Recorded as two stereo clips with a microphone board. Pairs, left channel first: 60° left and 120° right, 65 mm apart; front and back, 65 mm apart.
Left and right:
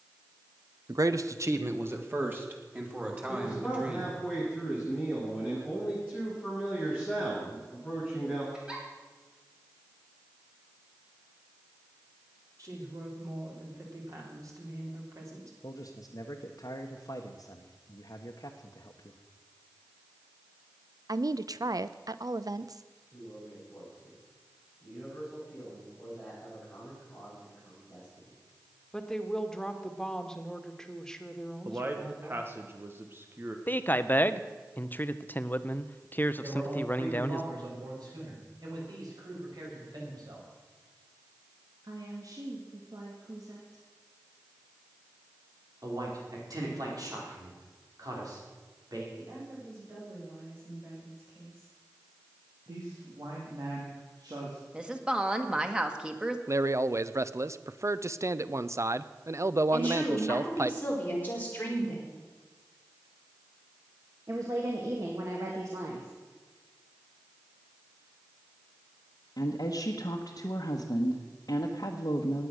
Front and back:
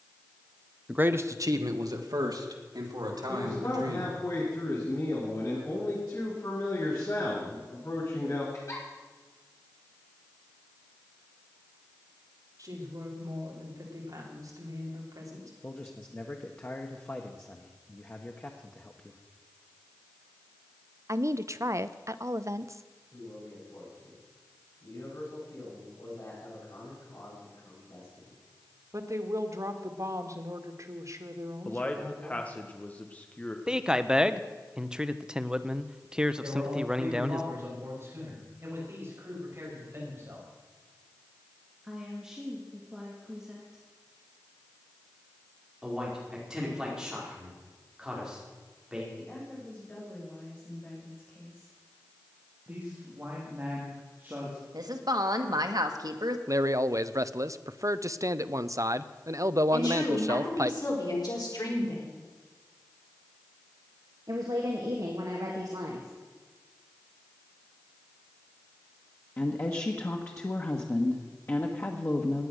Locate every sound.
0.9 s a man speaking: 110° right, 0.8 m; by 4.1 s 175° left, 4.5 m
3.3 s a man speaking: 35° right, 8.5 m
8.5 s a giggle: 45° right, 3.5 m
12.6 s a woman speaking: 150° right, 3.5 m
15.6 s a man speaking: 55° left, 1.1 m
21.1 s a woman speaking: 140° right, 0.6 m
23.1 s a man speaking: 25° right, 8.5 m
28.9 s a woman speaking: 140° left, 1.5 m
31.6 s a man speaking: 70° right, 1.2 m
33.7 s a man speaking: 105° left, 0.6 m
36.4 s a man speaking: 130° right, 6 m
41.8 s a woman speaking: 100° right, 2.5 m
45.8 s a man speaking: 100° right, 4.5 m
49.1 s a woman speaking: 65° right, 7 m
52.7 s a man speaking: 120° right, 3 m
54.7 s a woman speaking: 165° left, 1.5 m
56.5 s a man speaking: 155° right, 0.6 m
59.7 s a woman speaking: straight ahead, 4.5 m
64.3 s a woman speaking: 155° right, 2 m
69.4 s a woman speaking: 50° left, 1.3 m